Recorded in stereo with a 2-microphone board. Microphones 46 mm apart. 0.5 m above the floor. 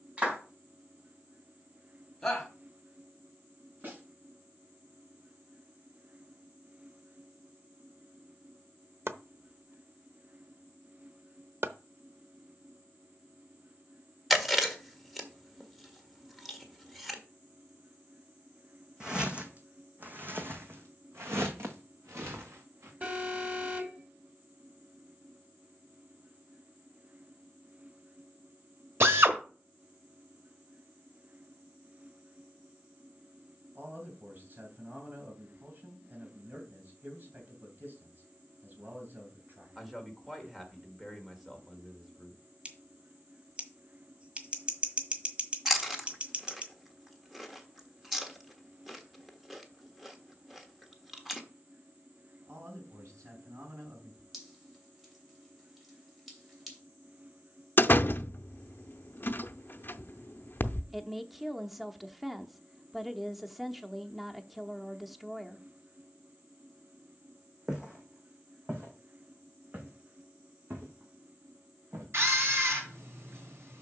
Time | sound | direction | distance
0.2 | a clap | 25° right (ahead or behind) | 4 m
2.2 | a shout | 10° left (ahead or behind) | 3 m
3.8 | a snare drum | 40° right (ahead or behind) | 4.5 m
9.1 | chopping | 60° right (ahead or behind) | 0.7 m
14.3 | chewing | centre (ahead or behind) | 1.5 m
19.0 | footsteps | 15° right (ahead or behind) | 1.5 m
23.0 | an alarm | 35° right (ahead or behind) | 2.5 m
29.0 | a drill | 60° right (ahead or behind) | 1.5 m
33.8 | a man speaking | 45° right (ahead or behind) | 3 m
39.8 | a man speaking | 5° right (ahead or behind) | 1.9 m
42.6 | scissors | 25° right (ahead or behind) | 1.5 m
45.6 | chewing | centre (ahead or behind) | 1.2 m
52.5 | a man speaking | 75° right (ahead or behind) | 4 m
54.3 | dripping | centre (ahead or behind) | 3 m
57.8 | a door slam | 50° left (ahead or behind) | 0.5 m
60.9 | a woman speaking | centre (ahead or behind) | 0.7 m
67.7 | footsteps | 15° right (ahead or behind) | 1.9 m
72.1 | a camera shutter | 65° right (ahead or behind) | 2.5 m